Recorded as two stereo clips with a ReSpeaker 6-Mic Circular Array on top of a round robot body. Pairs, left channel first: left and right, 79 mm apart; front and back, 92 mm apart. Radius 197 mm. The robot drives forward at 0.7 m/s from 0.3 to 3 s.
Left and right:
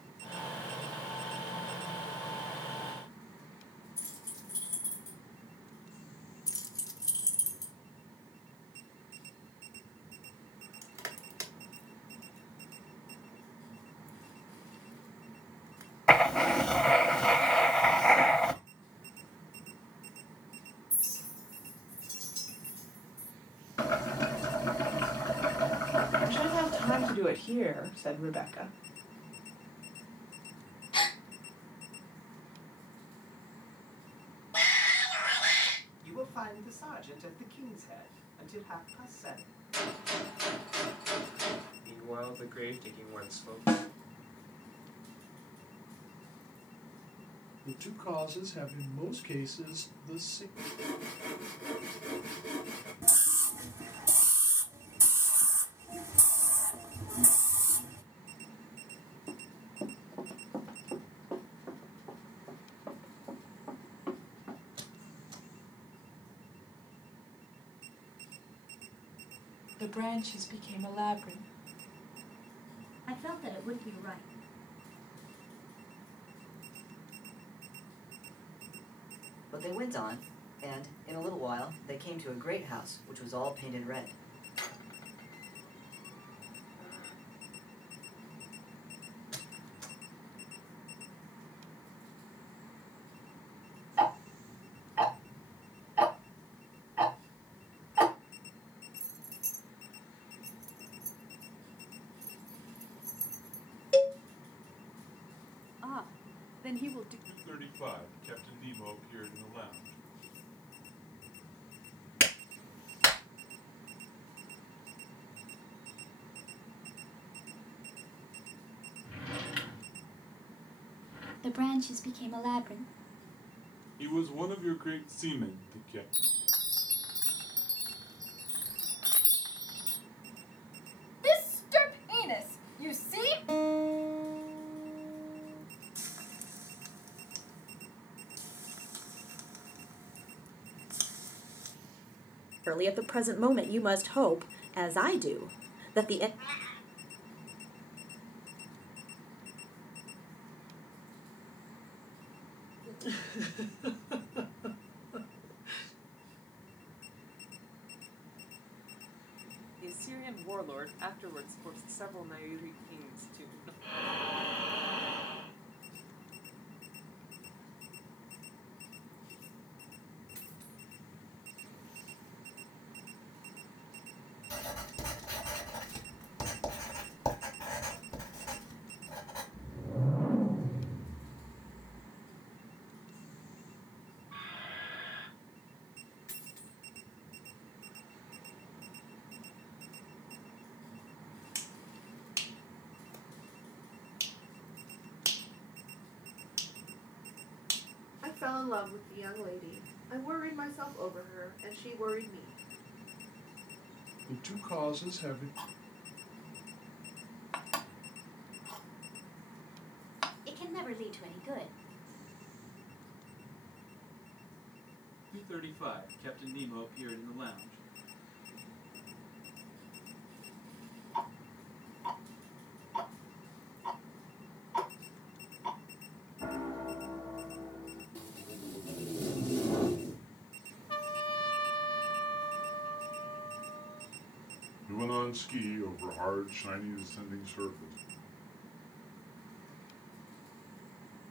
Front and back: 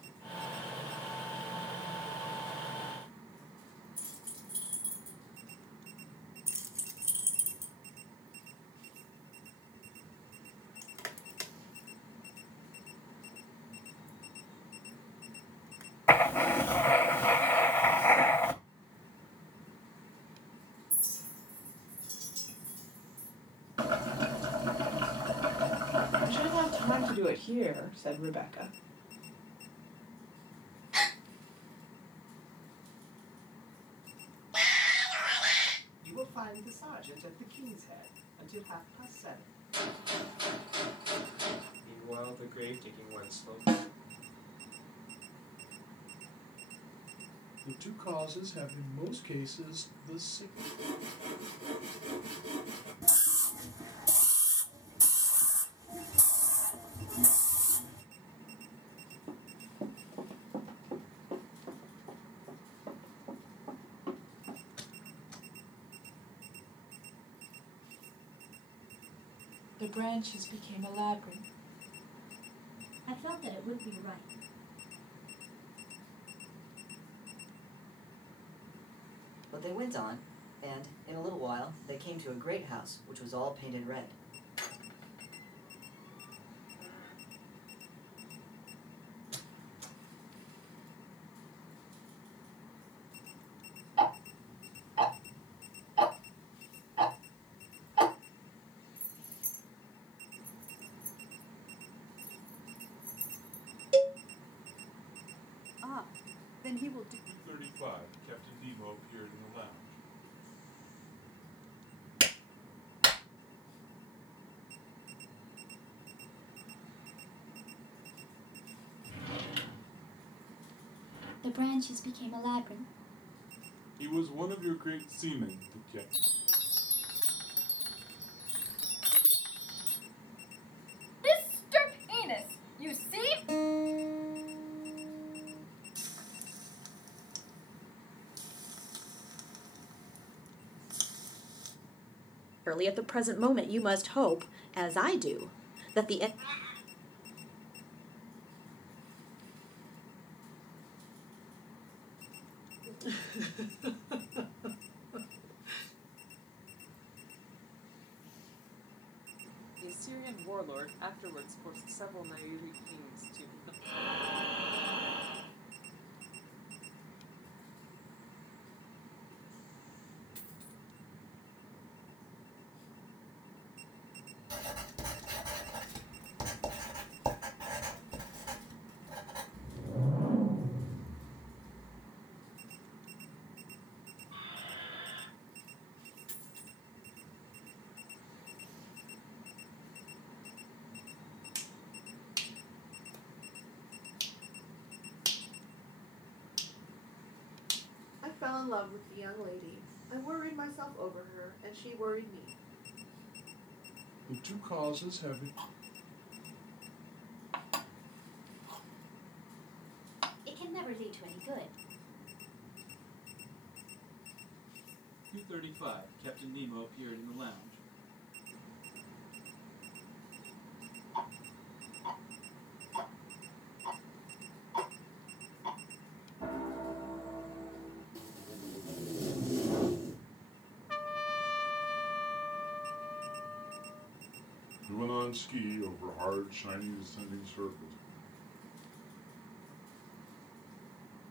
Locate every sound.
4.0 s keys jangling: 150° left, 3 m
6.5 s keys jangling: 125° left, 0.8 m
10.8 s crushing: 130° right, 1.4 m
16.1 s writing: 20° left, 0.9 m
20.9 s a clink: 175° right, 3.5 m
23.8 s boiling: 140° left, 2.5 m
26.3 s a woman speaking: 165° left, 3.5 m
30.9 s a gasp: 95° left, 0.7 m
34.5 s a shout: 110° left, 1.1 m
36.0 s a man speaking: 175° right, 4 m
39.7 s a gunshot: straight behind, 2.5 m
41.8 s a man speaking: 175° left, 4.5 m
43.7 s a snare drum: 155° left, 1.1 m
47.6 s a man speaking: 140° left, 3 m
50.5 s sawing: 170° left, 3.5 m
53.0 s a scream: 140° right, 1.4 m
59.3 s running footsteps: 175° right, 0.6 m
64.8 s a squeak: 80° right, 0.7 m
69.8 s a woman speaking: 175° left, 3.5 m
73.1 s a woman speaking: straight behind, 4.5 m
79.5 s a man speaking: 155° left, 3 m
84.6 s a squeak: 50° left, 0.6 m
89.3 s a squeak: 175° left, 1.7 m
94.0 s ticking: 160° right, 1.7 m
99.0 s keys jangling: 115° right, 1.2 m
103.9 s a cowbell: 165° left, 1.9 m
105.8 s a woman speaking: 145° right, 0.9 m
107.3 s a man speaking: 160° left, 3.5 m
112.2 s a clap: 155° left, 4.5 m
119.0 s a drawer: 175° left, 4 m
121.4 s a woman speaking: 165° right, 1.9 m
124.0 s a man speaking: 150° left, 2 m
126.1 s a chime: 95° right, 1.6 m
131.2 s a shout: 65° left, 1.2 m
133.5 s a guitar: 165° left, 2 m
135.9 s frying: 145° right, 1.0 m
142.7 s a woman speaking: 110° right, 1.0 m
146.4 s a cat meowing: 135° left, 1.6 m
152.9 s a giggle: 135° left, 1.9 m
159.8 s a woman speaking: 150° right, 1.3 m
163.8 s breathing: 155° left, 3 m
170.3 s a dropped coin: 150° left, 3 m
174.5 s writing: 135° left, 1.8 m
179.5 s a whoosh: 170° left, 1.2 m
184.3 s a squeak: 165° left, 4 m
186.3 s a dropped coin: 145° left, 3 m
191.6 s a finger snap: 140° right, 1.4 m
198.2 s a woman speaking: 160° right, 2.0 m
204.3 s a man speaking: 170° left, 2 m
205.6 s cutlery clinking: straight behind, 1.2 m
210.5 s a woman speaking: straight behind, 2.5 m
215.3 s a man speaking: 150° left, 4 m
221.1 s ticking: 175° right, 2 m
226.4 s a piano: 155° left, 4.5 m
228.2 s tape being pulled: 145° left, 1.8 m
230.9 s a trumpet: 95° left, 0.7 m
234.9 s a man speaking: 155° left, 3 m